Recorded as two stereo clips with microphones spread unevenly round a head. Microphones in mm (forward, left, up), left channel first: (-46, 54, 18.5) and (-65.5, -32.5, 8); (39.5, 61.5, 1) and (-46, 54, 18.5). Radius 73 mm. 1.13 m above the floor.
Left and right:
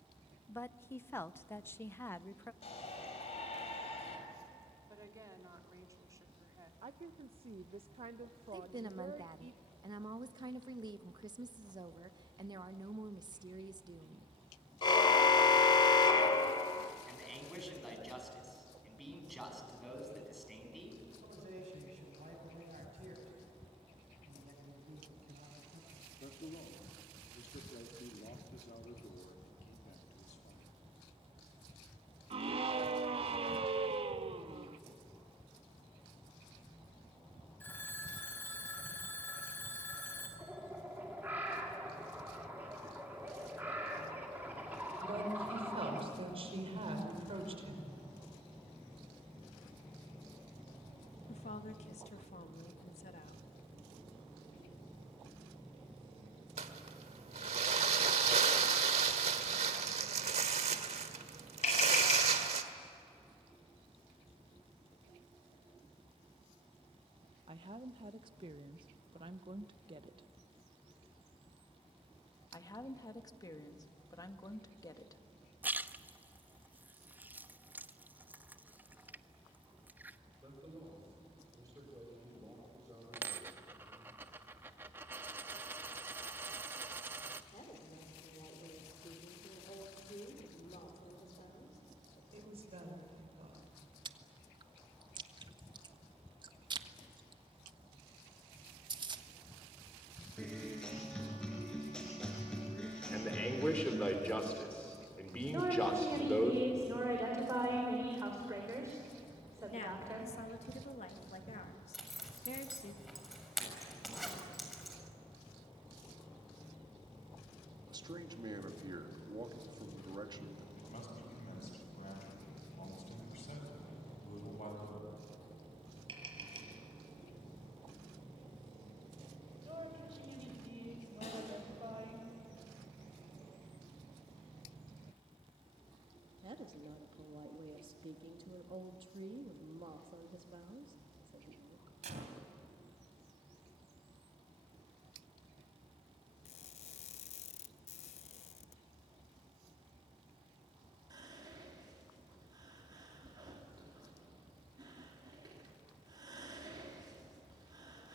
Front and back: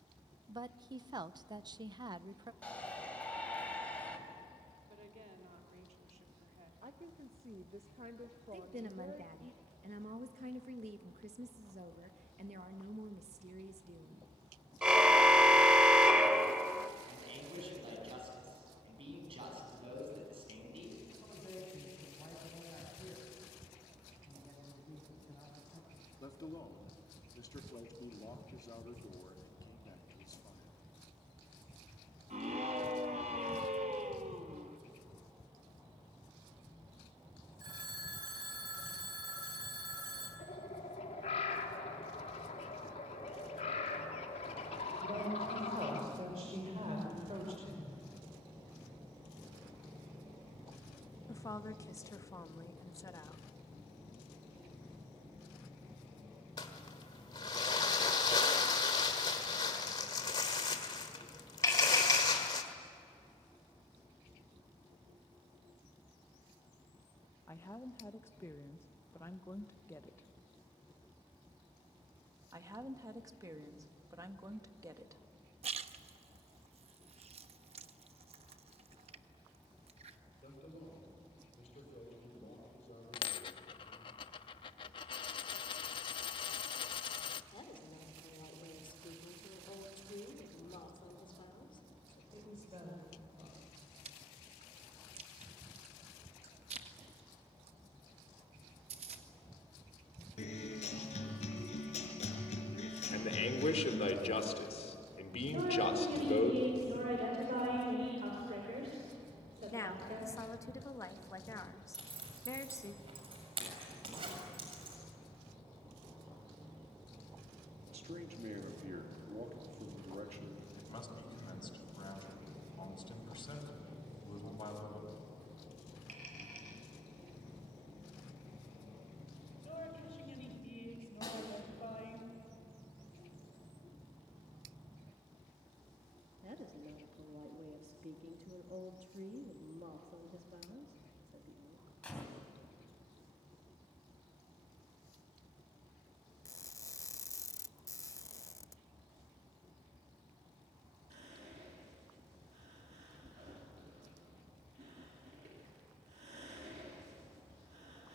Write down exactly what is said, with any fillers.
But he felt that she had reproached. But again, Aunt Rachel shook her head. I can conceive this kind of thought. It's been a month, Abby, and I'm always kind of relieved when Christmas is over and there are no more mysterious dooms. And the anguish of thy justice, and being just to those that disdain thee. Left alone, Mister Blakely locked his outer door and came back to his fire. But he felt that she had reproached him. Her father kissed her fondly and set out. I haven't had experience, but I'm going to get it. I haven't had experience, but I'm going to get it. And the anguish of thy justice, and being nor just to those... Nor identifying any housebreakers. Now, in the solitude of a life like ours, very soon. A strange man appeared, walking from the direction it must be commenced round, almost imperceptibly, little by little. Nor touching any deeds, nor identifying. That is not a polite way of speaking to an old tree with moss on his boughs, said the oak.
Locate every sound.
0.5 s a woman speaking: 145° left, 0.8 m
2.6 s a shout: 80° left, 7 m
4.9 s a woman speaking: 160° right, 2.5 m
6.8 s a woman speaking: 120° right, 0.6 m
8.5 s a woman speaking: 145° right, 0.8 m
14.8 s a car horn: 110° left, 2 m
17.1 s a man speaking: 170° left, 8 m
21.1 s a man speaking: 75° right, 9 m
26.2 s a man speaking: 55° left, 1.9 m
32.3 s a scream: 120° right, 1.3 m
37.6 s a phone ringing: 145° left, 5 m
40.4 s a bird: 25° right, 2.5 m
45.0 s a woman speaking: 120° right, 5.5 m
51.3 s a woman speaking: 60° left, 1.3 m
56.6 s crumpling: 60° right, 1.4 m
61.6 s tapping: 65° left, 10 m
67.5 s a woman speaking: 60° right, 0.7 m
72.5 s a woman speaking: 130° left, 1.8 m
75.6 s a splash: 175° right, 1.0 m
80.4 s a man speaking: 35° right, 5.5 m
83.1 s a dropped coin: 30° right, 0.6 m
87.5 s a woman speaking: 35° left, 4 m
92.3 s a woman speaking: 115° right, 4 m
94.0 s chewing: 130° right, 1.6 m
100.4 s a guitar: 5° right, 4 m
103.1 s a man speaking: 5° right, 3 m
105.5 s a woman speaking: 160° right, 4.5 m
109.7 s a woman speaking: 55° left, 2 m
111.9 s a zipper: 165° left, 7 m
117.9 s a man speaking: 140° right, 2.5 m
120.8 s a man speaking: 45° left, 6.5 m
126.1 s tapping: 135° right, 6.5 m
129.6 s a woman speaking: 40° right, 5.5 m
131.2 s a snare drum: 55° left, 6.5 m
136.4 s a woman speaking: 130° right, 1.4 m
142.0 s a gunshot: 80° right, 3 m
146.4 s crushing: 65° left, 0.8 m
151.1 s whispering: 145° right, 3 m